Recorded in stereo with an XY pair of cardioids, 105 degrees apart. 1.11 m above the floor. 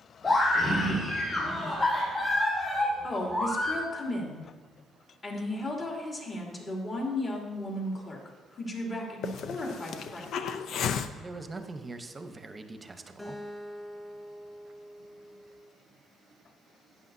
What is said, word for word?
Oh, Miss Brill, come in. And he held out his hand to the one young woman clerk, who drew back in horrified fright. There was nothing here so very detestable.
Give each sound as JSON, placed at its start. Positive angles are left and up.
{"t": 0.2, "sound": "a scream", "azimuth_deg": 45, "distance_m": 3.5}
{"t": 3.0, "sound": "a woman speaking", "azimuth_deg": 40, "distance_m": 2.5}
{"t": 9.2, "sound": "a hiss", "azimuth_deg": 70, "distance_m": 0.5}
{"t": 11.2, "sound": "a man speaking", "azimuth_deg": -20, "distance_m": 0.9}
{"t": 13.2, "sound": "a guitar", "azimuth_deg": 20, "distance_m": 3.0}